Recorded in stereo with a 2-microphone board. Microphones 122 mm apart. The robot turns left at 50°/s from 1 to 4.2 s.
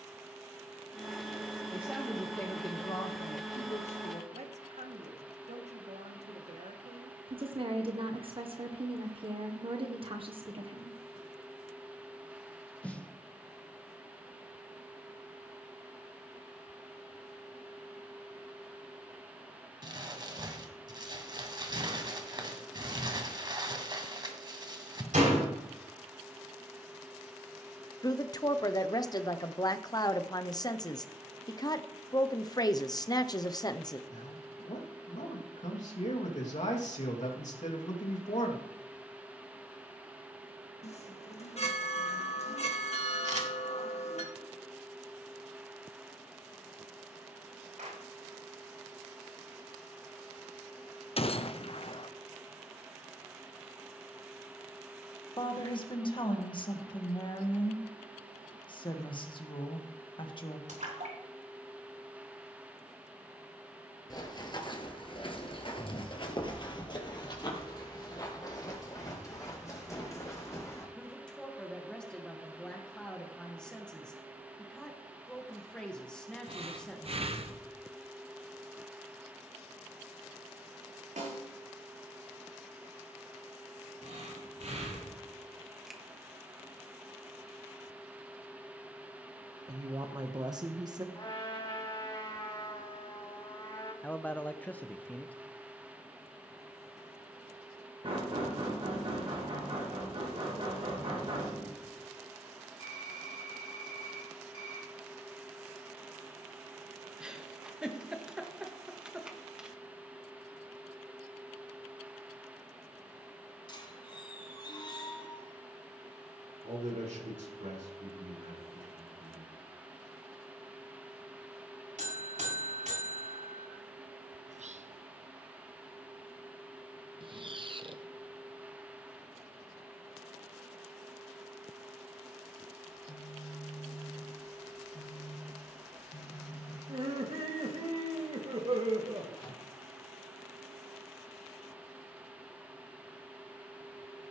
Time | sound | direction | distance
1.7 | a woman speaking | 165° right | 1.4 m
4.3 | a woman speaking | 65° right (ahead or behind) | 1.2 m
7.3 | a woman speaking | 45° right (ahead or behind) | 1.1 m
12.8 | a snare drum | 10° left (ahead or behind) | 0.6 m
19.8 | crumpling | 35° right (ahead or behind) | 1.9 m
25.1 | a door slam | 85° right | 7 m
28.0 | a woman speaking | 30° left (ahead or behind) | 0.7 m
34.1 | a man speaking | 70° left (ahead or behind) | 2.5 m
40.8 | a chime | 60° left (ahead or behind) | 1.9 m
43.2 | a camera shutter | 70° right (ahead or behind) | 2.5 m
47.8 | a clap | 80° right | 5 m
51.2 | a gunshot | 50° left (ahead or behind) | 0.6 m
55.4 | a woman speaking | 40° left (ahead or behind) | 1.7 m
60.7 | a splash | 80° right | 3 m
64.1 | running footsteps | 30° left (ahead or behind) | 2.5 m
71.0 | a woman speaking | 5° left (ahead or behind) | 1.7 m
76.5 | breathing | 50° right (ahead or behind) | 0.9 m
81.2 | a snare drum | 85° right | 4.5 m
84.0 | breathing | 70° right (ahead or behind) | 7 m
85.9 | a finger snap | 5° right (ahead or behind) | 1.5 m
89.7 | a woman speaking | 35° right (ahead or behind) | 1.0 m
91.2 | a trumpet | 45° left (ahead or behind) | 3.5 m
94.0 | a man speaking | 10° left (ahead or behind) | 0.7 m
98.0 | knocking | 50° right (ahead or behind) | 7.5 m
102.8 | typing on a keyboard | 50° left (ahead or behind) | 2.5 m
107.2 | a giggle | 10° right (ahead or behind) | 1.4 m
113.7 | a squeak | 35° left (ahead or behind) | 1.9 m
116.6 | a man speaking | 80° right | 5.5 m
122.0 | a buzzer | 85° right | 7 m
124.5 | whispering | 70° right (ahead or behind) | 0.5 m
127.2 | a squeak | 45° right (ahead or behind) | 0.6 m
132.9 | a phone buzzing | 40° left (ahead or behind) | 1.6 m
136.9 | laughter | 50° right (ahead or behind) | 2.5 m
139.4 | a microwave | 35° left (ahead or behind) | 2.5 m